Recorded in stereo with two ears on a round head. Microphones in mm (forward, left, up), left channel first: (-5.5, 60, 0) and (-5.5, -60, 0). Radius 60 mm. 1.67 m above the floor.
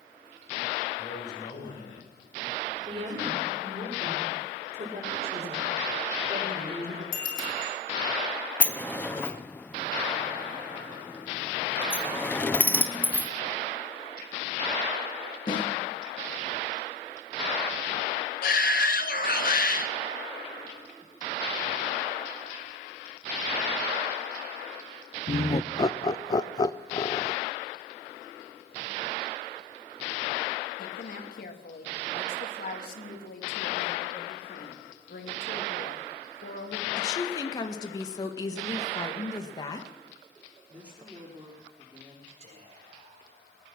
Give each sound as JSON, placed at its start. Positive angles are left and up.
{"t": 1.0, "sound": "a man speaking", "side_deg": 30, "distance_m": 8.5}
{"t": 2.9, "sound": "a woman speaking", "side_deg": -50, "distance_m": 6.5}
{"t": 7.1, "sound": "a bicycle bell", "side_deg": 75, "distance_m": 7.0}
{"t": 8.6, "sound": "a sliding door", "side_deg": 10, "distance_m": 0.7}
{"t": 15.5, "sound": "a snare drum", "side_deg": 35, "distance_m": 9.0}
{"t": 18.4, "sound": "a shout", "side_deg": 70, "distance_m": 1.2}
{"t": 25.3, "sound": "laughter", "side_deg": 25, "distance_m": 0.5}
{"t": 30.8, "sound": "a woman speaking", "side_deg": 70, "distance_m": 2.5}
{"t": 37.0, "sound": "a woman speaking", "side_deg": 30, "distance_m": 1.8}
{"t": 40.7, "sound": "a woman speaking", "side_deg": -25, "distance_m": 4.0}
{"t": 42.4, "sound": "whispering", "side_deg": -50, "distance_m": 6.0}